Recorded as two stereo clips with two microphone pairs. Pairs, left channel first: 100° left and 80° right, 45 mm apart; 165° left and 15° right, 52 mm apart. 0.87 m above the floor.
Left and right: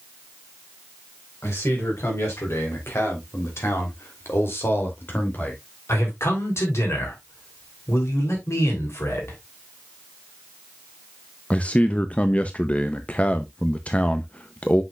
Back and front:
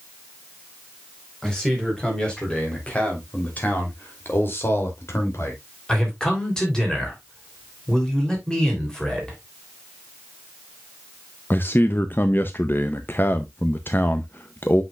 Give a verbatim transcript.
I seed her come yesterday in a cab from the town to Old Saul at the turnpike. I have come to dinner. Will you let me in, Fred? I seed her come yesterday in a cab from the town to Old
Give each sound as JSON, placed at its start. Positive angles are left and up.
{"t": 1.4, "sound": "a man speaking", "azimuth_deg": 85, "distance_m": 4.0}
{"t": 5.9, "sound": "a man speaking", "azimuth_deg": 90, "distance_m": 3.0}
{"t": 11.5, "sound": "a man speaking", "azimuth_deg": 145, "distance_m": 0.6}